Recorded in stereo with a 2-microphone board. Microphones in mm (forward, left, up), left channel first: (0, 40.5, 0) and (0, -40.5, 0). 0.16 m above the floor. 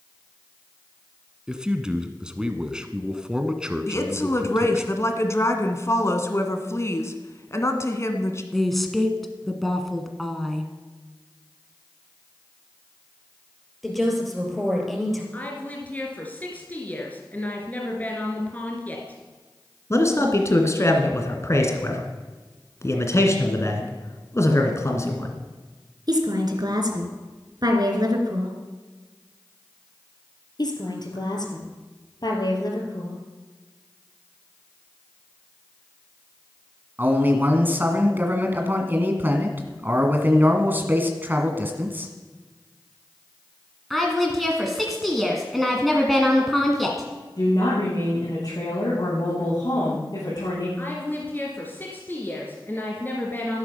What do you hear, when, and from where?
1.5 s a man speaking: 10° right (ahead or behind), 1.2 m
3.9 s a woman speaking: 35° left (ahead or behind), 1.5 m
8.5 s a woman speaking: 5° left (ahead or behind), 1.4 m
13.8 s a woman speaking: centre (ahead or behind), 4 m
15.3 s a woman speaking: 20° left (ahead or behind), 2.5 m
19.9 s a man speaking: 40° left (ahead or behind), 2 m
26.1 s a woman speaking: 55° right (ahead or behind), 3 m
30.6 s a woman speaking: 60° left (ahead or behind), 3 m
37.0 s a man speaking: 25° right (ahead or behind), 1.7 m
43.9 s a woman speaking: centre (ahead or behind), 1.8 m
47.4 s a woman speaking: 50° left (ahead or behind), 8 m
50.8 s a woman speaking: 25° left (ahead or behind), 2.5 m